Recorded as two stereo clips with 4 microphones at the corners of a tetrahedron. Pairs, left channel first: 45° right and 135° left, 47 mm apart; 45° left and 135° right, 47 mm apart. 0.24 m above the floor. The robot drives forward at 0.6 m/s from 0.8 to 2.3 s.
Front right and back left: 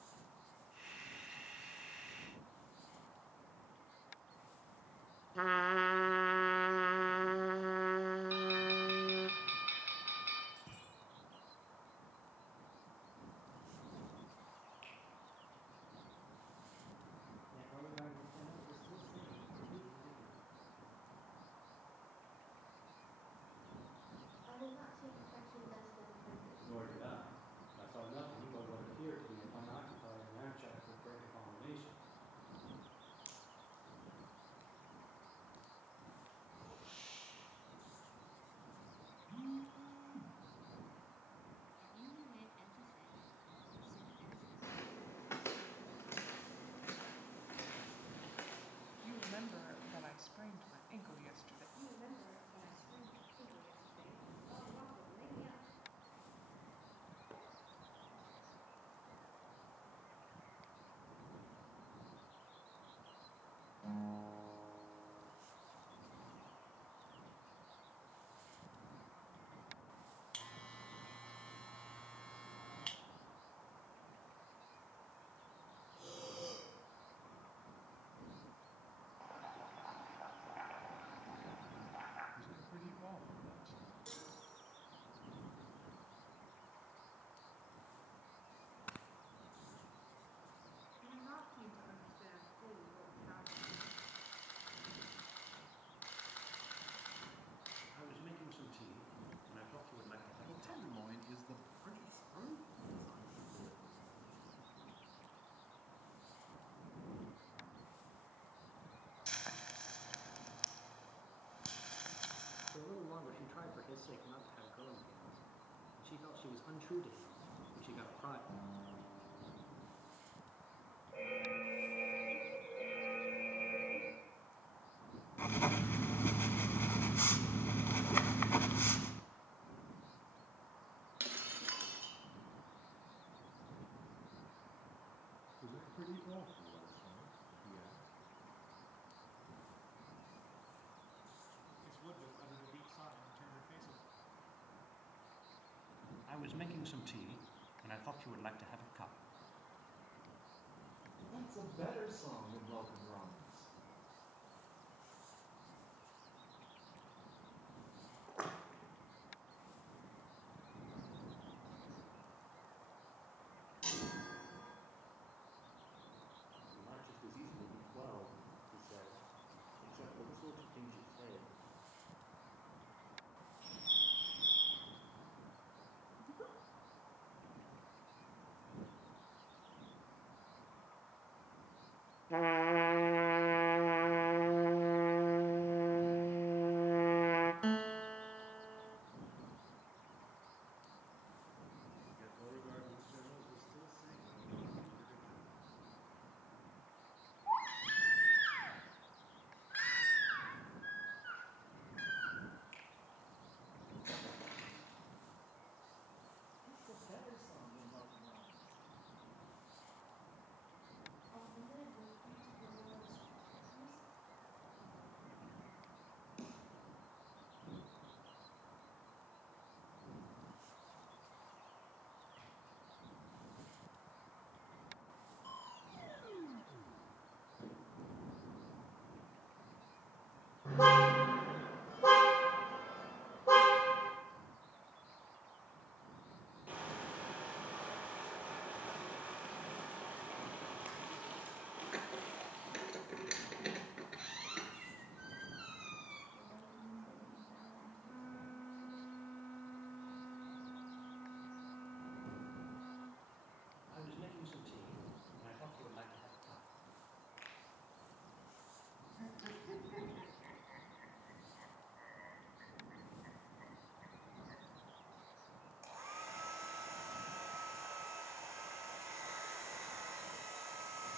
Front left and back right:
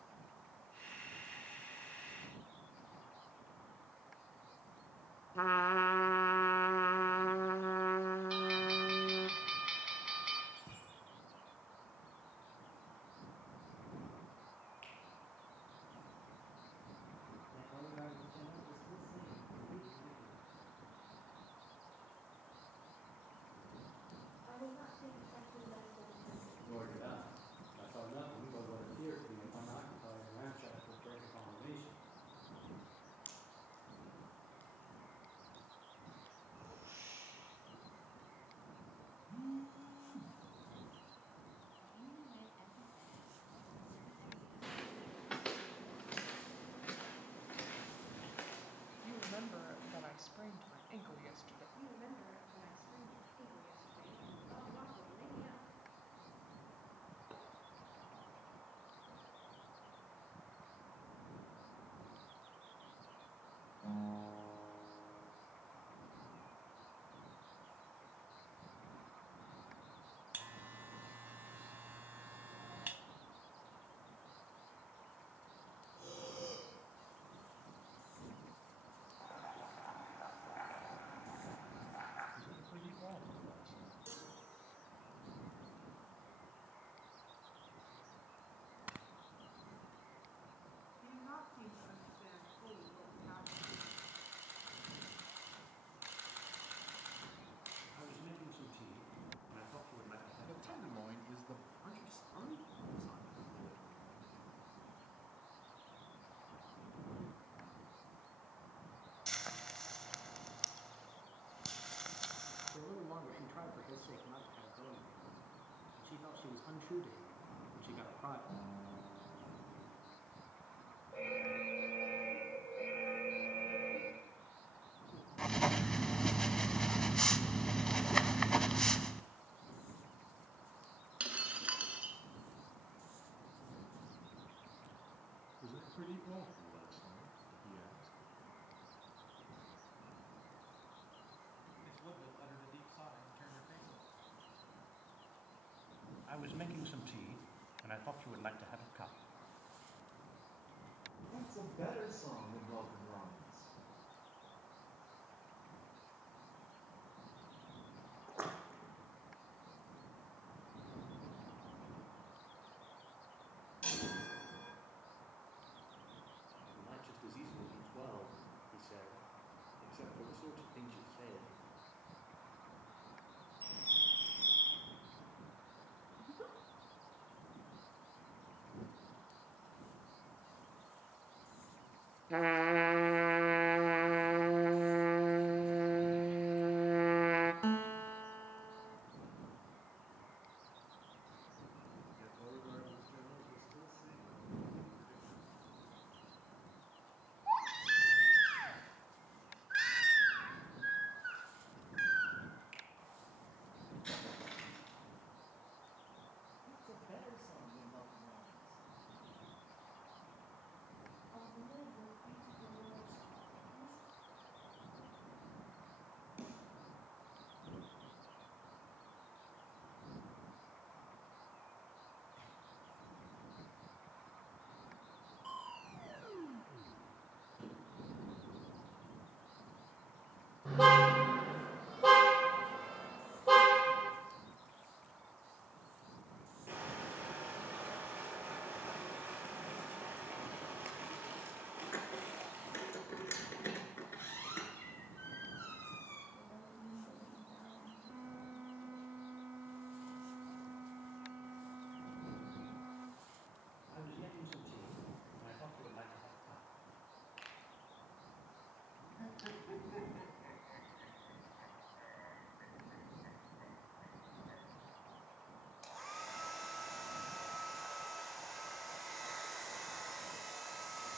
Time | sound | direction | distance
5.3 | a trumpet | 35° left | 0.5 m
8.3 | a bell | 160° left | 3 m
10.6 | a bicycle bell | 55° left | 7.5 m
14.8 | a finger snap | 5° left | 6 m
17.5 | a man speaking | 20° left | 9 m
24.5 | a woman speaking | 40° left | 8 m
26.6 | a man speaking | 20° left | 6.5 m
33.2 | a pop | 90° left | 2.5 m
36.5 | a whoosh | 120° right | 3 m
39.3 | a phone buzzing | 30° left | 4 m
41.8 | a woman speaking | 40° left | 1.8 m
44.6 | footsteps | 40° right | 1.4 m
49.0 | a woman speaking | 165° left | 1.5 m
51.8 | a woman speaking | 175° left | 5 m
57.3 | a splash | 170° left | 2.5 m
63.8 | a guitar | 35° left | 8.5 m
70.3 | a buzzer | 105° right | 0.6 m
76.0 | breathing | 50° left | 8.5 m
79.2 | boiling | 65° left | 3.5 m
82.3 | a man speaking | 160° right | 1.6 m
84.0 | a chime | 120° right | 0.9 m
88.9 | snoring | 90° right | 0.6 m
91.0 | a woman speaking | 75° left | 3 m
93.5 | a camera shutter | 100° right | 1.9 m
97.9 | a man speaking | 125° right | 3.5 m
100.5 | a man speaking | 170° right | 1.1 m
101.8 | a man speaking | 110° left | 2 m
107.5 | a whoosh | 25° left | 7.5 m
109.3 | frying | 15° right | 0.6 m
112.7 | a man speaking | 100° right | 2 m
118.5 | a guitar | 20° right | 6 m
121.1 | an alarm | 15° left | 9.5 m
125.4 | writing | 30° right | 0.6 m
131.2 | breaking glass | 170° left | 1.4 m
135.6 | a man speaking | 55° right | 2.5 m
141.8 | a man speaking | 35° left | 1.6 m
146.3 | a man speaking | 145° right | 1.3 m
151.3 | a man speaking | 55° left | 5.5 m
158.3 | a splash | 160° right | 3 m
163.8 | a chime | 5° left | 1.8 m
166.8 | a man speaking | 125° left | 4.5 m
173.6 | a bird | 5° left | 1.3 m
176.2 | a giggle | 75° right | 3 m
182.3 | a trumpet | 70° right | 0.7 m
187.6 | a guitar | 20° left | 0.8 m
192.2 | a man speaking | 155° right | 3 m
197.5 | a baby crying | 65° right | 1.4 m
202.7 | a finger snap | 70° right | 4.5 m
204.0 | an explosion | 20° right | 4 m
206.7 | a man speaking | 15° right | 5.5 m
211.3 | a woman speaking | 25° left | 7.5 m
216.4 | a snare drum | 105° right | 3 m
222.4 | a drawer | 70° left | 7.5 m
225.4 | crushing | 60° right | 0.6 m
230.7 | a car horn | 40° right | 5 m
236.7 | crushing | 170° right | 3.5 m
241.9 | a squeak | 65° left | 2 m
246.3 | a woman speaking | 15° left | 8 m
248.0 | a flute | 100° right | 0.5 m
253.9 | a man speaking | 35° left | 8 m
257.4 | a pop | 30° right | 2.5 m
259.2 | laughter | 60° left | 2 m
265.8 | a hair dryer | 135° left | 2 m